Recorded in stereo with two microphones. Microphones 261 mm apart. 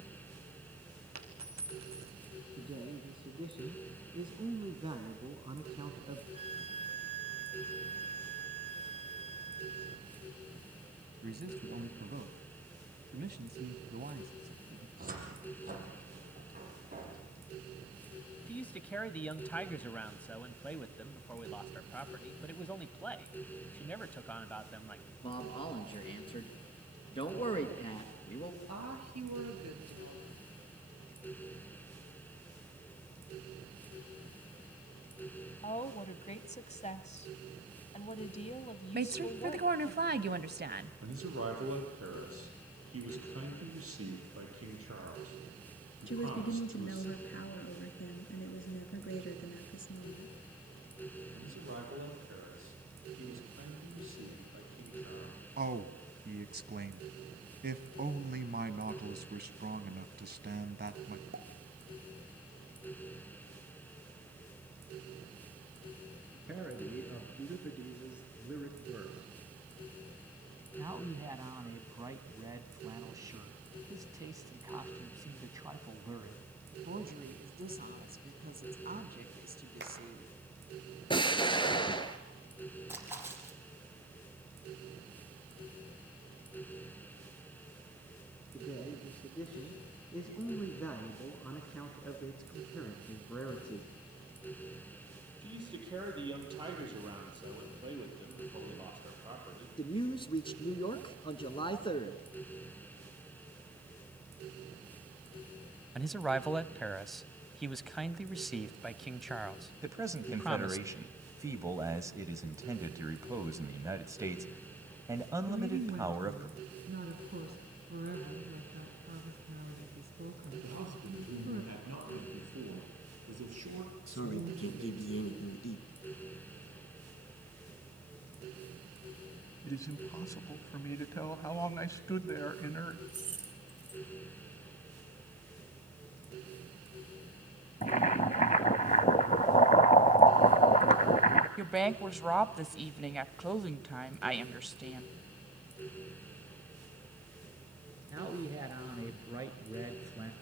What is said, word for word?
Today, this edition is only valuable on account of... Resist will only provoke. Permission seems the wisest. We used to carry the young tigers around so and play with them before we lost our property, but it was only play. She never took on about them like... Bob Ollinger answered. Don't worry, Pat. We will... Ah, he were a good fellow. Oh, what a great success. And what a deal of useful Made straight for the corner flag, you understand. On his arrival at Paris, he was kindly received by King Charles. She was beginning to know her power over him, and it was never greater than at this moment. On his arrival in Paris, he was kindly received by King Charles. Oh, he exclaimed, if only my Nautilus were strong enough to stand that much. Parody of Euripides' lyric verse. Now he had on a bright red flannel shirt. His taste in costume seemed a trifle lurid. Forgery is dishonest because its object is to deceive. Today, this edition is only valuable on account of its comparative rarity. We used to carry the young tigers around so and play with them before we lost our property. The news reached New York on July third. On his arrival at Paris, he was kindly received by King Charles. The present Confederation, feeble as it is intended to repose in the United States, and unlimited power of... Not, of course, forever like that father's power that he spoke of. The husband whom you had not been before was of short... Sorry, we can't give you anything to eat. It is impossible for me to tell how long I stood there inert. Your bank was robbed this evening at closing time, I understand. Now he had on a bright red flannel.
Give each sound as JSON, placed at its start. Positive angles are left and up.
{"t": 1.1, "sound": "a dropped coin", "side_deg": -90, "distance_m": 2.5}
{"t": 2.6, "sound": "a man speaking", "side_deg": -20, "distance_m": 2.0}
{"t": 6.3, "sound": "a violin", "side_deg": -25, "distance_m": 1.6}
{"t": 11.2, "sound": "a man speaking", "side_deg": -40, "distance_m": 1.5}
{"t": 15.0, "sound": "a cupboard door", "side_deg": -35, "distance_m": 5.5}
{"t": 18.5, "sound": "a man speaking", "side_deg": 5, "distance_m": 1.0}
{"t": 25.2, "sound": "a man speaking", "side_deg": 20, "distance_m": 3.5}
{"t": 28.7, "sound": "a woman speaking", "side_deg": -75, "distance_m": 4.0}
{"t": 35.6, "sound": "a woman speaking", "side_deg": 25, "distance_m": 1.4}
{"t": 38.9, "sound": "a woman speaking", "side_deg": -40, "distance_m": 1.3}
{"t": 41.0, "sound": "a man speaking", "side_deg": -60, "distance_m": 6.5}
{"t": 46.1, "sound": "a woman speaking", "side_deg": 50, "distance_m": 3.0}
{"t": 51.3, "sound": "a man speaking", "side_deg": -50, "distance_m": 8.5}
{"t": 55.6, "sound": "a man speaking", "side_deg": -40, "distance_m": 1.5}
{"t": 61.3, "sound": "a pop", "side_deg": -50, "distance_m": 2.5}
{"t": 66.3, "sound": "a man speaking", "side_deg": -5, "distance_m": 4.0}
{"t": 70.8, "sound": "a man speaking", "side_deg": -15, "distance_m": 1.5}
{"t": 76.8, "sound": "a woman speaking", "side_deg": -35, "distance_m": 2.0}
{"t": 79.8, "sound": "a clap", "side_deg": -40, "distance_m": 5.0}
{"t": 81.1, "sound": "an explosion", "side_deg": 20, "distance_m": 1.7}
{"t": 82.9, "sound": "a splash", "side_deg": -10, "distance_m": 4.0}
{"t": 88.5, "sound": "a man speaking", "side_deg": 5, "distance_m": 3.5}
{"t": 95.4, "sound": "a man speaking", "side_deg": -20, "distance_m": 7.5}
{"t": 99.8, "sound": "a man speaking", "side_deg": 20, "distance_m": 2.5}
{"t": 106.0, "sound": "a man speaking", "side_deg": 0, "distance_m": 1.0}
{"t": 109.8, "sound": "a man speaking", "side_deg": -10, "distance_m": 1.6}
{"t": 115.5, "sound": "a woman speaking", "side_deg": -40, "distance_m": 2.5}
{"t": 120.6, "sound": "a man speaking", "side_deg": -75, "distance_m": 6.5}
{"t": 124.1, "sound": "a man speaking", "side_deg": 55, "distance_m": 2.0}
{"t": 129.6, "sound": "a man speaking", "side_deg": 10, "distance_m": 1.6}
{"t": 133.1, "sound": "keys jangling", "side_deg": -65, "distance_m": 1.7}
{"t": 137.8, "sound": "boiling", "side_deg": 25, "distance_m": 0.9}
{"t": 141.6, "sound": "a woman speaking", "side_deg": 0, "distance_m": 0.9}
{"t": 148.1, "sound": "a man speaking", "side_deg": -10, "distance_m": 3.0}